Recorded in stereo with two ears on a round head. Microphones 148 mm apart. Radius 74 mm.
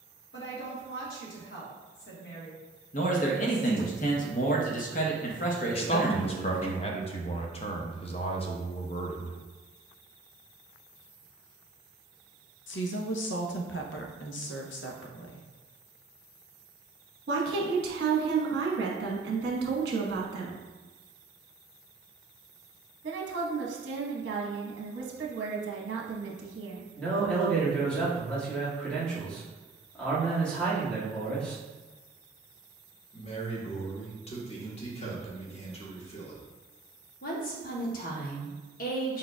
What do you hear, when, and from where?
0.3 s a woman speaking: 65° left (ahead or behind), 1.4 m
2.9 s a man speaking: 45° left (ahead or behind), 0.7 m
5.7 s a man speaking: 35° left (ahead or behind), 0.6 m
12.7 s a woman speaking: 85° left, 0.7 m
17.3 s a woman speaking: 70° right (ahead or behind), 1.3 m
23.0 s a woman speaking: 80° right, 1.1 m
27.0 s a man speaking: 5° left (ahead or behind), 1.9 m
33.1 s a man speaking: 35° left (ahead or behind), 1.1 m
37.2 s a woman speaking: 55° left (ahead or behind), 1.0 m